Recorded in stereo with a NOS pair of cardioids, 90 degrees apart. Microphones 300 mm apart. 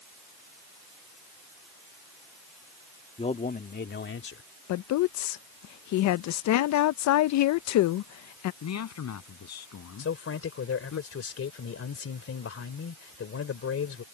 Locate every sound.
3.2 s a man speaking: 20° left; by 4.4 s 45° left
4.7 s a woman speaking: 70° left
8.6 s a man speaking: 60° left
10.0 s a man speaking: 50° left